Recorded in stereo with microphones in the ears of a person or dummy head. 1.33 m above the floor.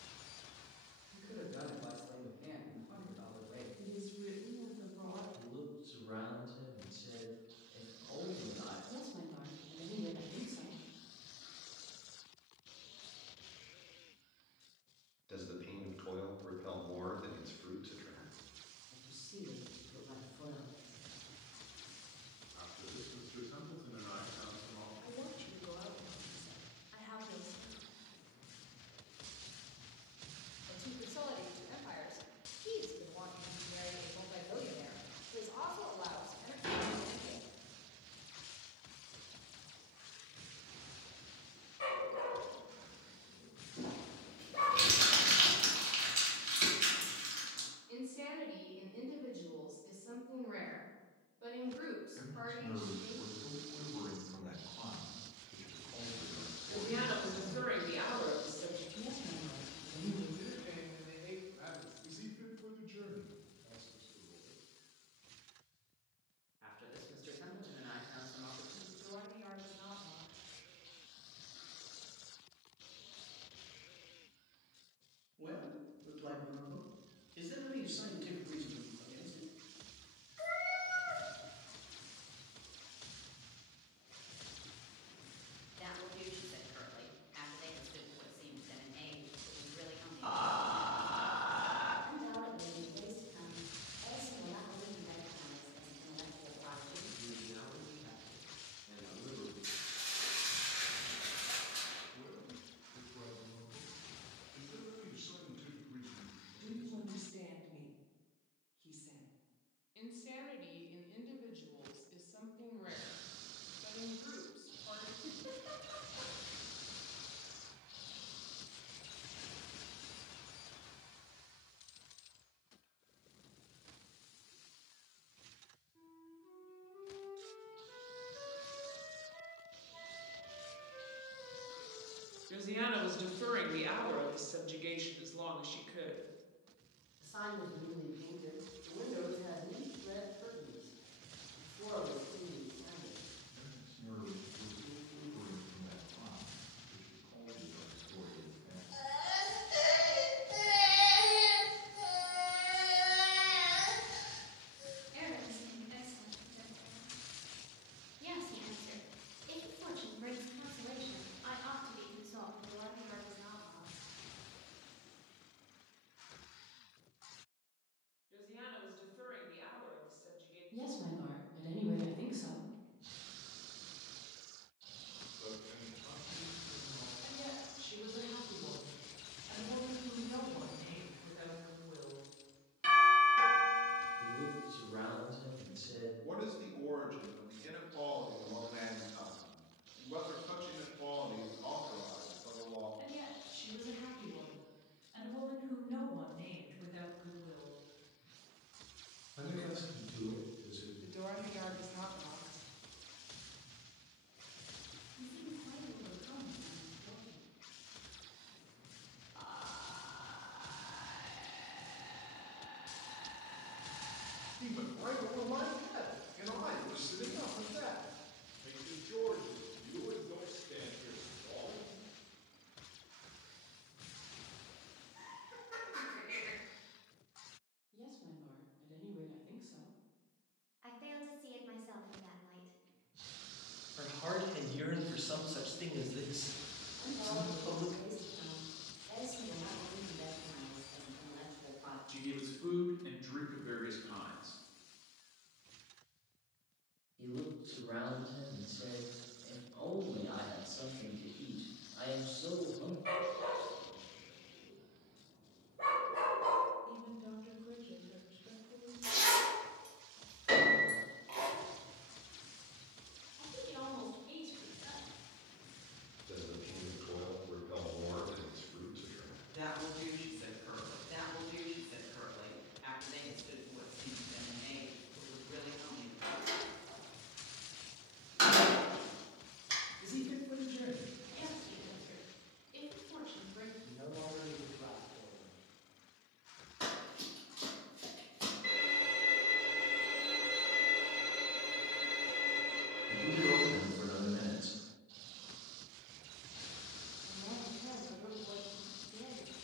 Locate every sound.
1.1 s a man speaking: 70° right (ahead or behind), 1.2 m
3.8 s a woman speaking: 60° right (ahead or behind), 0.7 m
5.3 s a man speaking: 65° right (ahead or behind), 1.8 m
8.8 s a woman speaking: 45° right (ahead or behind), 1.2 m
15.3 s a man speaking: centre (ahead or behind), 0.7 m
18.9 s a woman speaking: 75° right (ahead or behind), 1.6 m
22.5 s a man speaking: 90° right, 1.4 m
25.0 s a woman speaking: 75° left (ahead or behind), 0.5 m
30.7 s a woman speaking: 70° left (ahead or behind), 0.6 m
36.6 s dishes clattering: 70° right (ahead or behind), 1.2 m
41.8 s a dog barking: 35° left (ahead or behind), 0.8 m
43.8 s crumpling: 45° right (ahead or behind), 0.9 m
47.9 s a woman speaking: 55° right (ahead or behind), 1.2 m
52.2 s a man speaking: 5° left (ahead or behind), 0.5 m
56.7 s a woman speaking: 55° right (ahead or behind), 1.2 m
59.0 s a woman speaking: 15° left (ahead or behind), 0.6 m
60.3 s a man speaking: 35° right (ahead or behind), 1.4 m
62.0 s a man speaking: 35° right (ahead or behind), 0.9 m
66.6 s a man speaking: 70° right (ahead or behind), 0.7 m
68.9 s a woman speaking: 80° right, 1.1 m
75.4 s a man speaking: 45° right (ahead or behind), 0.7 m
80.4 s a cat meowing: 70° right (ahead or behind), 2.0 m
85.8 s a woman speaking: centre (ahead or behind), 0.8 m
90.2 s a rattle: 30° right (ahead or behind), 1.9 m
92.0 s a woman speaking: 45° right (ahead or behind), 1.7 m
97.2 s a man speaking: 10° right (ahead or behind), 1.2 m
99.6 s dishes clattering: 65° right (ahead or behind), 1.3 m
102.1 s a man speaking: 70° right (ahead or behind), 1.8 m
106.5 s a woman speaking: 30° right (ahead or behind), 1.2 m
110.0 s a woman speaking: 35° left (ahead or behind), 0.5 m
115.2 s a giggle: 30° right (ahead or behind), 0.7 m
126.0 s a flute: centre (ahead or behind), 0.5 m
132.5 s a woman speaking: 55° right (ahead or behind), 0.5 m
137.2 s a man speaking: 85° right, 1.2 m
143.6 s a man speaking: 60° right (ahead or behind), 1.1 m
148.9 s a baby crying: 85° left, 0.7 m
155.1 s a woman speaking: 70° right (ahead or behind), 1.1 m
158.2 s a woman speaking: 45° right (ahead or behind), 0.6 m
162.6 s a woman speaking: 70° right (ahead or behind), 0.7 m
168.3 s a woman speaking: 30° right (ahead or behind), 1.5 m
170.7 s a woman speaking: 20° right (ahead or behind), 1.1 m
175.4 s a man speaking: 40° right (ahead or behind), 1.1 m
177.2 s a woman speaking: 75° right (ahead or behind), 1.3 m
182.8 s a doorbell: 35° right (ahead or behind), 1.0 m
184.2 s a man speaking: 50° right (ahead or behind), 1.5 m
186.2 s a man speaking: 50° right (ahead or behind), 0.6 m
193.0 s a woman speaking: 75° right (ahead or behind), 1.9 m
199.4 s a man speaking: 30° right (ahead or behind), 1.0 m
201.0 s a woman speaking: 55° right (ahead or behind), 0.5 m
205.2 s a woman speaking: 80° right, 1.8 m
209.3 s a rattle: 10° right (ahead or behind), 1.2 m
214.6 s a man speaking: 60° right (ahead or behind), 1.0 m
218.6 s a man speaking: 15° right (ahead or behind), 0.7 m
225.2 s laughter: 50° right (ahead or behind), 1.5 m
227.9 s a woman speaking: 35° right (ahead or behind), 1.5 m
230.8 s a woman speaking: 15° right (ahead or behind), 0.5 m
234.0 s a man speaking: centre (ahead or behind), 0.7 m
237.0 s a woman speaking: 50° right (ahead or behind), 1.7 m
242.1 s a man speaking: 20° right (ahead or behind), 0.5 m
247.2 s a man speaking: 55° right (ahead or behind), 1.2 m
253.1 s a dog barking: 55° right (ahead or behind), 1.3 m
256.9 s a woman speaking: 45° right (ahead or behind), 1.2 m
259.0 s a zipper: 50° right (ahead or behind), 0.7 m
260.5 s a piano: 60° right (ahead or behind), 2.0 m
263.4 s a woman speaking: 70° right (ahead or behind), 1.2 m
266.3 s a man speaking: 25° right (ahead or behind), 0.8 m
269.5 s a woman speaking: 80° right, 1.3 m
271.0 s a woman speaking: 30° right (ahead or behind), 1.7 m
276.2 s a door slam: 70° right (ahead or behind), 1.2 m
280.0 s a man speaking: 15° left (ahead or behind), 0.7 m
281.3 s a woman speaking: 40° right (ahead or behind), 0.9 m
283.8 s a man speaking: 35° right (ahead or behind), 1.7 m
286.8 s running footsteps: 35° right (ahead or behind), 1.9 m; by 288.5 s 25° right (ahead or behind), 1.5 m
288.6 s a violin: 10° right (ahead or behind), 1.0 m
293.1 s a man speaking: 65° right (ahead or behind), 0.9 m
297.2 s a woman speaking: 20° right (ahead or behind), 1.3 m